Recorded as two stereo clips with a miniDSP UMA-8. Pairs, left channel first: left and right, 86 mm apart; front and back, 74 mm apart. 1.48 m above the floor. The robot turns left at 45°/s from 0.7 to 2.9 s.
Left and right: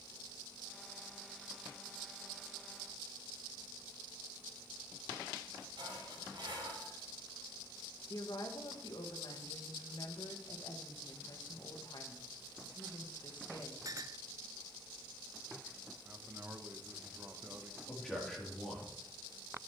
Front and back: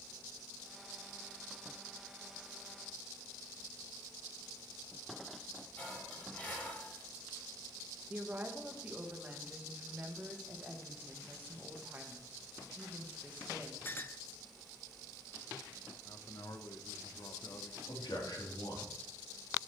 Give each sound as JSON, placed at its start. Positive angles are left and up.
{"t": 5.8, "sound": "dishes clattering", "azimuth_deg": -70, "distance_m": 5.5}
{"t": 8.1, "sound": "a woman speaking", "azimuth_deg": 115, "distance_m": 1.6}
{"t": 13.8, "sound": "a clink", "azimuth_deg": -55, "distance_m": 0.5}
{"t": 16.1, "sound": "a man speaking", "azimuth_deg": -20, "distance_m": 1.2}
{"t": 17.9, "sound": "a man speaking", "azimuth_deg": 5, "distance_m": 3.5}